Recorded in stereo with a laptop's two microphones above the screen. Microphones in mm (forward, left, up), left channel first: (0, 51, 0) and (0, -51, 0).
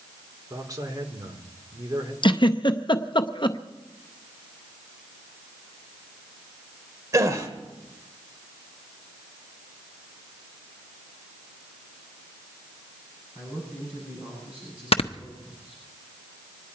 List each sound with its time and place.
0.5 s a man speaking: 35° right (ahead or behind), 3 m
2.2 s a giggle: 50° left (ahead or behind), 0.6 m
7.1 s a gasp: 30° right (ahead or behind), 1.8 m
13.3 s a man speaking: 15° right (ahead or behind), 8 m
14.9 s snoring: 65° left (ahead or behind), 0.6 m